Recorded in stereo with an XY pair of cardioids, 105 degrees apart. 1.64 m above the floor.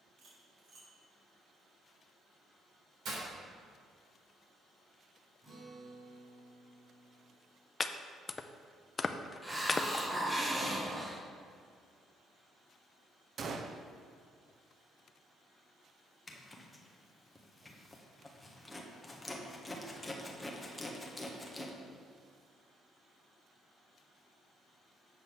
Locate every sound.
0.2 s cutlery clinking: 60° right, 3.5 m
3.0 s breaking glass: 65° right, 3.5 m
5.4 s a guitar: 25° right, 3.5 m
7.8 s chopping: 25° left, 0.5 m
9.4 s a hiss: 15° right, 1.3 m
13.4 s a gunshot: 50° right, 0.7 m
16.3 s a zipper: 10° left, 1.3 m